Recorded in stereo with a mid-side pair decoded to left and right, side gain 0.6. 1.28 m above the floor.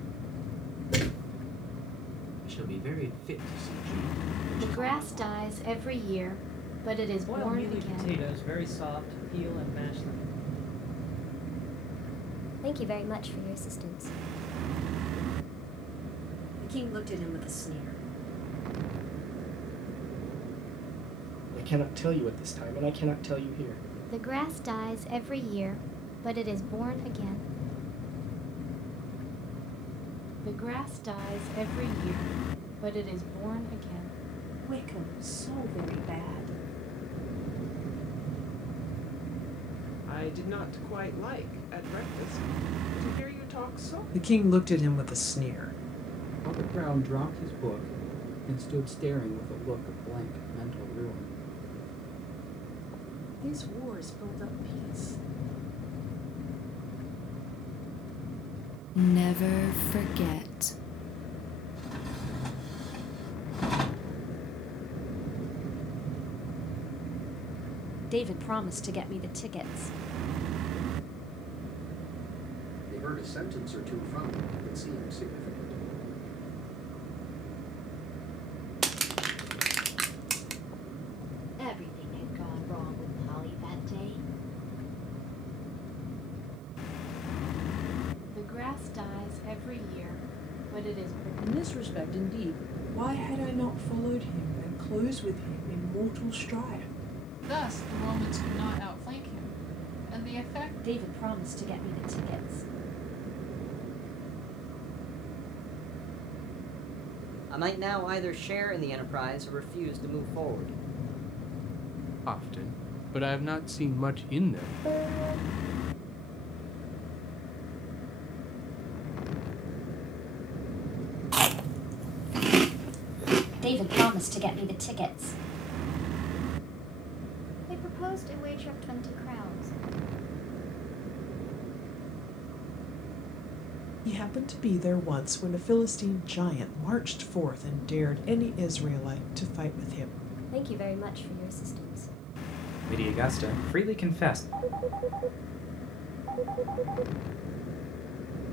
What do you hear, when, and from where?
0.9 s a thud: 10° left, 2.5 m
2.4 s a man speaking: 10° right, 2.5 m
4.6 s a woman speaking: 25° right, 1.8 m
7.3 s a man speaking: 55° left, 0.7 m
12.6 s a woman speaking: 45° left, 0.7 m
16.6 s a woman speaking: 10° right, 2.5 m
21.5 s a man speaking: 40° right, 1.4 m
24.1 s a woman speaking: 5° right, 0.8 m
30.4 s a woman speaking: 20° right, 1.5 m
34.7 s a woman speaking: 35° right, 1.2 m
40.1 s a woman speaking: 70° left, 1.2 m
44.1 s a woman speaking: 25° left, 0.8 m
46.4 s a man speaking: 5° right, 2.5 m
53.4 s a woman speaking: 10° left, 2.5 m
59.0 s a woman speaking: 60° left, 0.6 m
61.8 s a drawer: 10° left, 3 m
68.1 s a woman speaking: 25° left, 0.6 m
72.9 s a man speaking: 20° right, 2 m
78.8 s crushing: 25° right, 0.6 m
81.6 s a woman speaking: 30° left, 1.7 m
88.3 s a woman speaking: 10° left, 2 m
91.4 s a woman speaking: 30° left, 0.5 m
93.0 s a woman speaking: 20° right, 2.5 m
97.5 s a woman speaking: 25° left, 2 m
100.8 s a woman speaking: 70° right, 1.1 m
107.5 s a man speaking: 65° right, 1.0 m
112.3 s a man speaking: 15° left, 0.5 m
114.8 s a piano: 30° right, 2 m
121.3 s chewing: 25° right, 0.6 m
123.6 s a woman speaking: 5° right, 3 m
127.7 s a woman speaking: 25° left, 1.5 m
134.1 s a woman speaking: 35° left, 1.0 m
140.5 s a woman speaking: 60° left, 1.0 m
142.9 s a man speaking: 50° left, 1.3 m
144.5 s a phone ringing: 50° right, 1.3 m